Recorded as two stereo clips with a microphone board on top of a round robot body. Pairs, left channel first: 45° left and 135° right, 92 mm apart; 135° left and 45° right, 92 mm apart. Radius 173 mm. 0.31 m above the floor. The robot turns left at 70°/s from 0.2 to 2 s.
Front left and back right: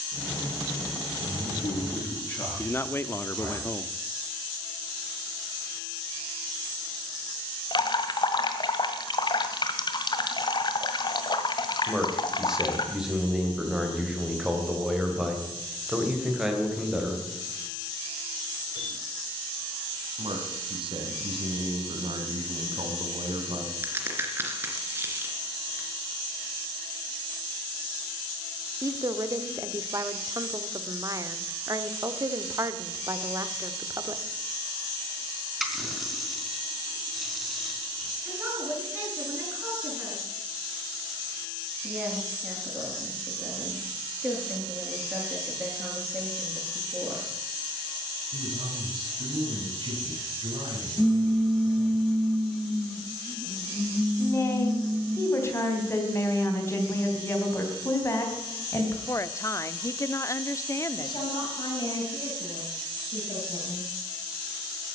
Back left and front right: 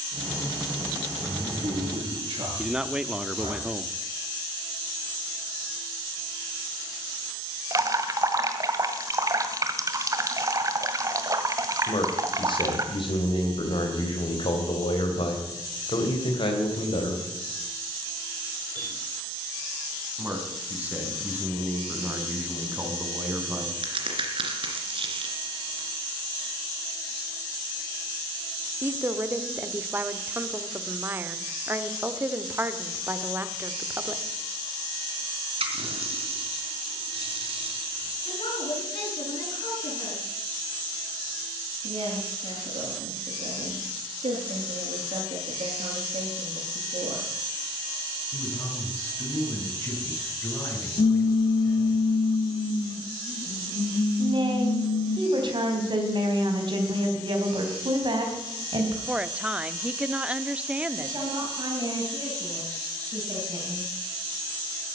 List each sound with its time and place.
1.2 s a man speaking: 35° left, 8 m; by 3.6 s 20° right, 8 m
2.6 s a man speaking: 30° left, 0.9 m
7.7 s dripping: 10° left, 1.7 m
11.9 s a man speaking: 140° left, 3 m
18.8 s a bell: straight ahead, 9.5 m
20.2 s a man speaking: 115° right, 3.5 m
23.8 s a crack: 70° right, 2.5 m
28.8 s a woman speaking: 100° right, 1.7 m
35.6 s a running tap: 45° right, 4 m
38.2 s a woman speaking: 155° left, 6 m
41.8 s a woman speaking: 55° right, 8.5 m
48.3 s a man speaking: 170° right, 5 m
51.0 s a pop: 130° left, 0.9 m
54.2 s a woman speaking: 15° right, 3.5 m
59.1 s a woman speaking: 25° left, 0.9 m
61.0 s a woman speaking: 5° left, 9 m